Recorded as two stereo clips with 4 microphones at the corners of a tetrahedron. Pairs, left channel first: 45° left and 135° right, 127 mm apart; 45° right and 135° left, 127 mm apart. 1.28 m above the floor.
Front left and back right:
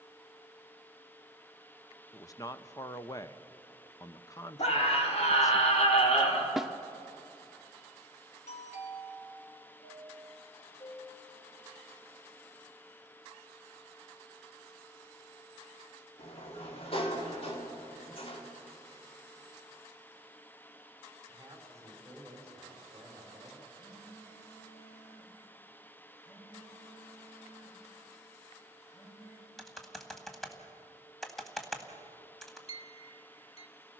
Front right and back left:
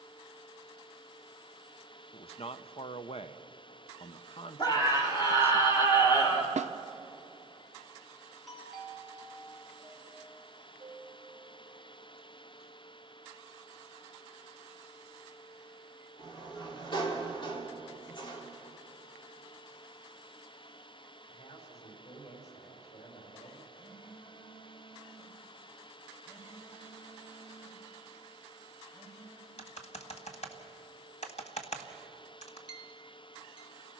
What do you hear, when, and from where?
2.1 s a man speaking: 15° right, 0.7 m
4.6 s a scream: 10° left, 5 m
6.6 s a snare drum: 135° left, 0.6 m
8.5 s a doorbell: 45° left, 3.5 m
9.8 s a chime: 95° left, 2.5 m
16.2 s a sliding door: 5° left, 3 m
21.3 s a man speaking: 70° right, 5.5 m
23.7 s a phone buzzing: 25° left, 5.5 m
29.6 s typing on a keyboard: 45° right, 2.0 m
32.7 s a clink: 80° left, 1.7 m